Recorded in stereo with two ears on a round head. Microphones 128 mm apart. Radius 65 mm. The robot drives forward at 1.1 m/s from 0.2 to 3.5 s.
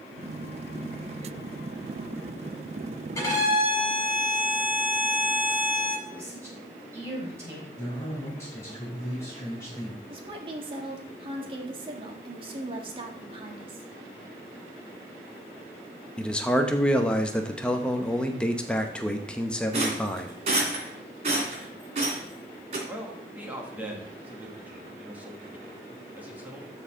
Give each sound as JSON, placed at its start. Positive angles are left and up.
{"t": 3.1, "sound": "a violin", "side_deg": 20, "distance_m": 5.5}
{"t": 6.1, "sound": "a woman speaking", "side_deg": -20, "distance_m": 4.0}
{"t": 7.8, "sound": "a man speaking", "side_deg": 20, "distance_m": 6.0}
{"t": 10.1, "sound": "a woman speaking", "side_deg": -40, "distance_m": 1.5}
{"t": 16.2, "sound": "a man speaking", "side_deg": 5, "distance_m": 0.8}
{"t": 19.7, "sound": "a rattle", "side_deg": -45, "distance_m": 3.0}
{"t": 22.9, "sound": "a man speaking", "side_deg": -10, "distance_m": 2.0}